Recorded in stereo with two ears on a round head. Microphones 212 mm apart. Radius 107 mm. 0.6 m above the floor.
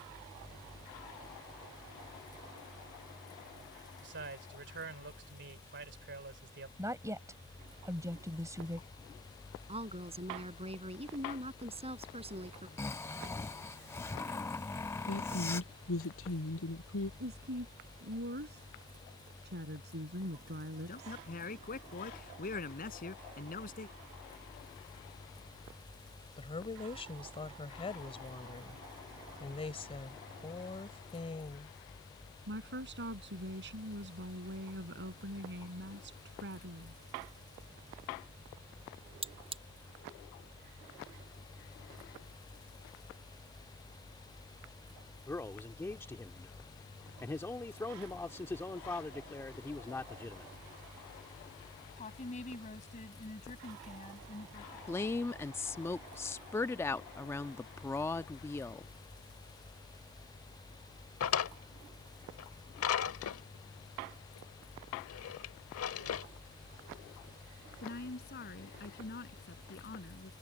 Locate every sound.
4.0 s a man speaking: 50° right (ahead or behind)
6.8 s a woman speaking: 15° right (ahead or behind)
9.7 s a woman speaking: 25° right (ahead or behind)
12.8 s snoring: 10° left (ahead or behind)
15.1 s a woman speaking: 60° left (ahead or behind)
17.2 s a woman speaking: 50° right (ahead or behind)
20.9 s a man speaking: 35° left (ahead or behind)
26.4 s a woman speaking: 25° left (ahead or behind)
32.5 s a woman speaking: 50° right (ahead or behind)
39.2 s cutlery clinking: 25° right (ahead or behind)
45.3 s a man speaking: 10° left (ahead or behind)
52.0 s a woman speaking: 30° left (ahead or behind)
54.9 s a woman speaking: 10° left (ahead or behind)
61.2 s a drawer: 65° left (ahead or behind)
67.8 s a woman speaking: 45° left (ahead or behind)